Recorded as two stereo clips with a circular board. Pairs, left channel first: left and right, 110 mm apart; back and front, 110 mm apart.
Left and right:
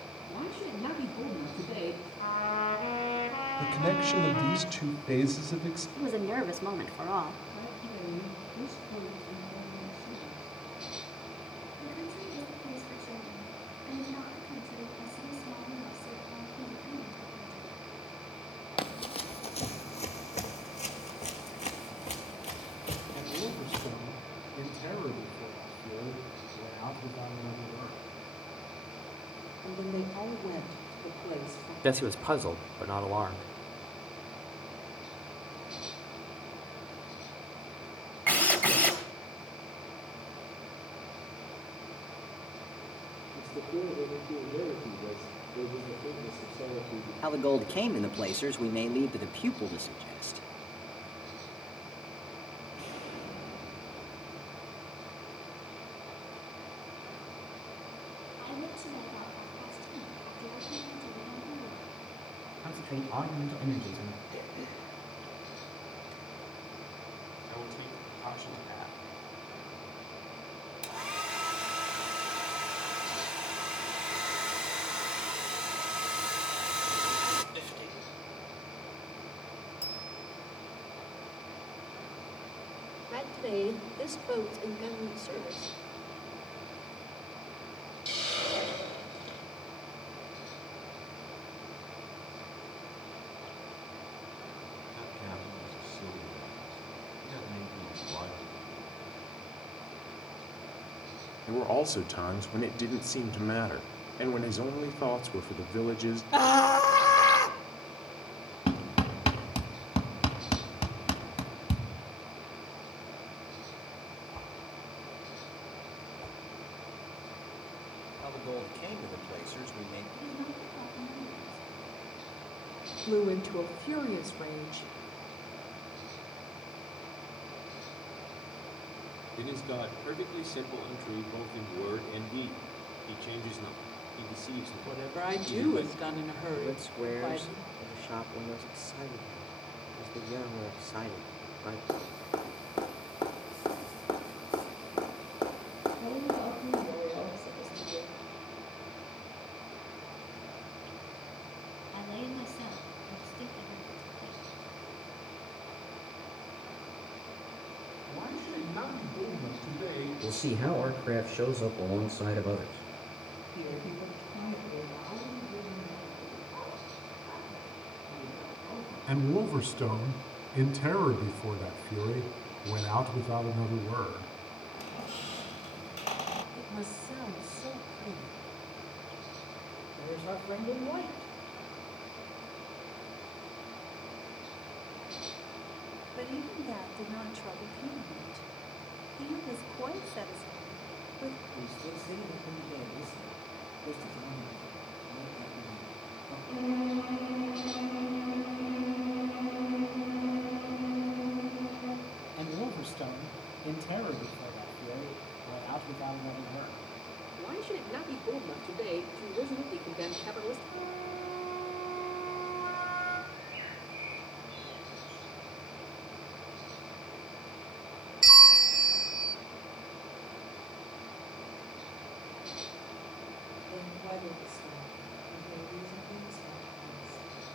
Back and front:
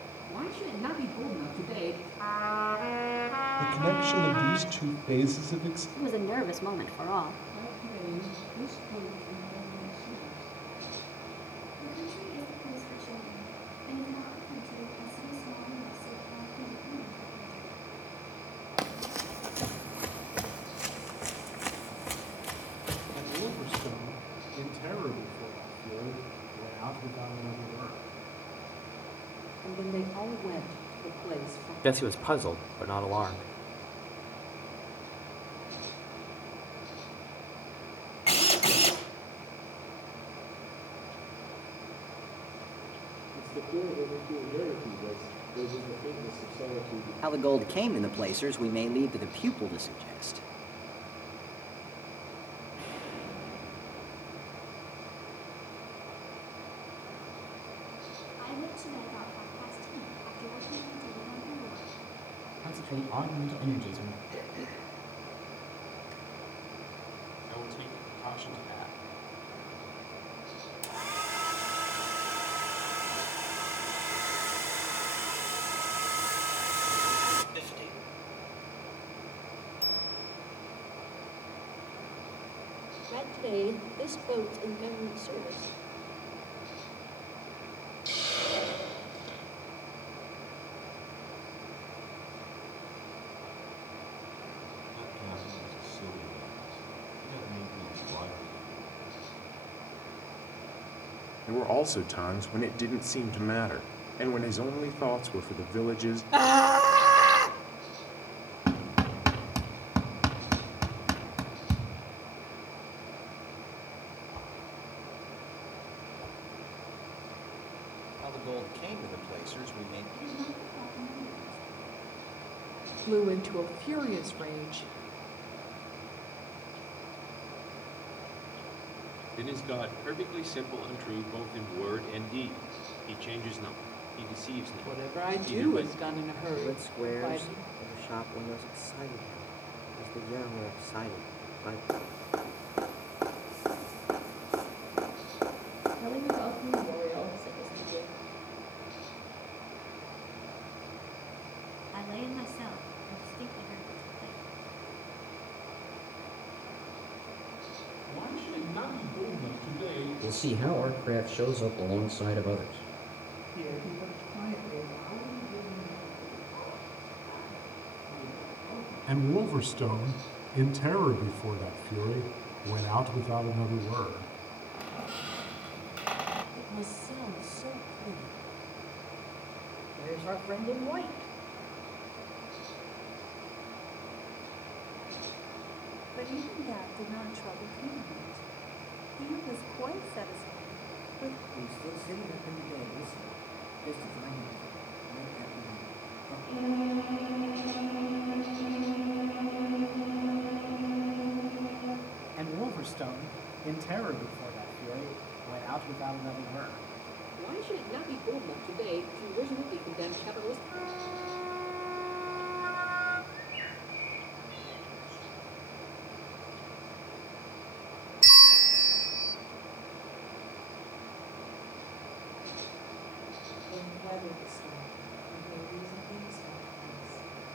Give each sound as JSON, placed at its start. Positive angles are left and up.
{"t": 0.3, "sound": "a man speaking", "azimuth_deg": 55, "distance_m": 3.5}
{"t": 2.2, "sound": "a trumpet", "azimuth_deg": 105, "distance_m": 3.0}
{"t": 3.6, "sound": "a man speaking", "azimuth_deg": 0, "distance_m": 2.5}
{"t": 6.0, "sound": "a woman speaking", "azimuth_deg": -150, "distance_m": 1.0}
{"t": 7.5, "sound": "a woman speaking", "azimuth_deg": 40, "distance_m": 7.0}
{"t": 11.8, "sound": "a woman speaking", "azimuth_deg": 155, "distance_m": 9.0}
{"t": 18.8, "sound": "running footsteps", "azimuth_deg": 55, "distance_m": 1.2}
{"t": 23.1, "sound": "a man speaking", "azimuth_deg": 35, "distance_m": 3.5}
{"t": 29.6, "sound": "a woman speaking", "azimuth_deg": 115, "distance_m": 1.7}
{"t": 31.8, "sound": "a man speaking", "azimuth_deg": -135, "distance_m": 0.6}
{"t": 38.3, "sound": "a drill", "azimuth_deg": 165, "distance_m": 3.0}
{"t": 43.3, "sound": "a man speaking", "azimuth_deg": 45, "distance_m": 7.5}
{"t": 47.2, "sound": "a man speaking", "azimuth_deg": 45, "distance_m": 0.8}
{"t": 52.8, "sound": "an explosion", "azimuth_deg": 80, "distance_m": 10.0}
{"t": 58.4, "sound": "a woman speaking", "azimuth_deg": 115, "distance_m": 5.5}
{"t": 62.6, "sound": "a man speaking", "azimuth_deg": -15, "distance_m": 2.0}
{"t": 64.3, "sound": "throat clearing", "azimuth_deg": 60, "distance_m": 6.5}
{"t": 67.5, "sound": "a man speaking", "azimuth_deg": 140, "distance_m": 3.0}
{"t": 70.8, "sound": "a hair dryer", "azimuth_deg": -20, "distance_m": 0.8}
{"t": 77.5, "sound": "a man speaking", "azimuth_deg": 125, "distance_m": 5.0}
{"t": 79.8, "sound": "a bicycle bell", "azimuth_deg": 20, "distance_m": 4.0}
{"t": 83.1, "sound": "a woman speaking", "azimuth_deg": 5, "distance_m": 1.9}
{"t": 88.0, "sound": "a hiss", "azimuth_deg": 120, "distance_m": 9.0}
{"t": 95.0, "sound": "a man speaking", "azimuth_deg": 10, "distance_m": 4.0}
{"t": 101.5, "sound": "a man speaking", "azimuth_deg": 130, "distance_m": 0.8}
{"t": 106.3, "sound": "a scream", "azimuth_deg": 45, "distance_m": 1.4}
{"t": 108.7, "sound": "hammering", "azimuth_deg": 60, "distance_m": 1.5}
{"t": 114.3, "sound": "a whoosh", "azimuth_deg": 20, "distance_m": 3.5}
{"t": 118.2, "sound": "a man speaking", "azimuth_deg": 20, "distance_m": 1.8}
{"t": 120.1, "sound": "a woman speaking", "azimuth_deg": 35, "distance_m": 3.5}
{"t": 123.1, "sound": "a woman speaking", "azimuth_deg": 40, "distance_m": 1.3}
{"t": 129.4, "sound": "a man speaking", "azimuth_deg": 80, "distance_m": 1.6}
{"t": 134.8, "sound": "a woman speaking", "azimuth_deg": 5, "distance_m": 1.4}
{"t": 136.6, "sound": "a man speaking", "azimuth_deg": -160, "distance_m": 0.7}
{"t": 141.9, "sound": "dripping", "azimuth_deg": 55, "distance_m": 1.4}
{"t": 146.0, "sound": "a woman speaking", "azimuth_deg": 80, "distance_m": 9.5}
{"t": 151.9, "sound": "a woman speaking", "azimuth_deg": 70, "distance_m": 4.5}
{"t": 158.1, "sound": "a man speaking", "azimuth_deg": 145, "distance_m": 3.5}
{"t": 160.2, "sound": "a man speaking", "azimuth_deg": -30, "distance_m": 1.8}
{"t": 163.6, "sound": "a woman speaking", "azimuth_deg": 55, "distance_m": 9.0}
{"t": 164.9, "sound": "a man speaking", "azimuth_deg": 155, "distance_m": 6.0}
{"t": 169.1, "sound": "a man speaking", "azimuth_deg": -25, "distance_m": 1.6}
{"t": 174.7, "sound": "a squeak", "azimuth_deg": 80, "distance_m": 1.4}
{"t": 176.5, "sound": "a woman speaking", "azimuth_deg": -10, "distance_m": 2.5}
{"t": 180.0, "sound": "a man speaking", "azimuth_deg": 80, "distance_m": 1.9}
{"t": 186.2, "sound": "a woman speaking", "azimuth_deg": 180, "distance_m": 1.1}
{"t": 191.5, "sound": "a man speaking", "azimuth_deg": 105, "distance_m": 8.0}
{"t": 196.5, "sound": "a violin", "azimuth_deg": 160, "distance_m": 10.0}
{"t": 202.4, "sound": "a man speaking", "azimuth_deg": 60, "distance_m": 2.5}
{"t": 207.4, "sound": "a man speaking", "azimuth_deg": -5, "distance_m": 1.2}
{"t": 210.7, "sound": "a flute", "azimuth_deg": 65, "distance_m": 4.0}
{"t": 213.3, "sound": "a bird", "azimuth_deg": 115, "distance_m": 9.5}
{"t": 218.2, "sound": "a bell", "azimuth_deg": -5, "distance_m": 0.8}
{"t": 223.7, "sound": "a woman speaking", "azimuth_deg": 120, "distance_m": 9.5}